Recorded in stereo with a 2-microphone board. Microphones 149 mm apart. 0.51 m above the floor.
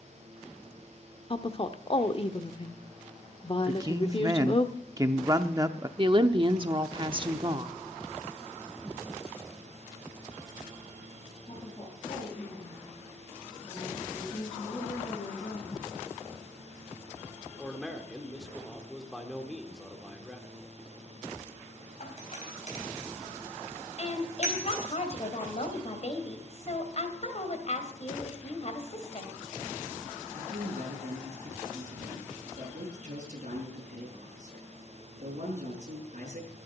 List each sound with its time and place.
1.3 s a woman speaking: 40° left (ahead or behind), 1.0 m
3.7 s a man speaking: 25° right (ahead or behind), 0.6 m
6.0 s a woman speaking: 35° right (ahead or behind), 0.8 m
11.5 s a woman speaking: 30° left (ahead or behind), 10 m
17.6 s a man speaking: centre (ahead or behind), 1.6 m
22.0 s a doorbell: 50° left (ahead or behind), 4 m
24.0 s a woman speaking: 50° left (ahead or behind), 2.5 m
30.3 s a man speaking: 50° right (ahead or behind), 6 m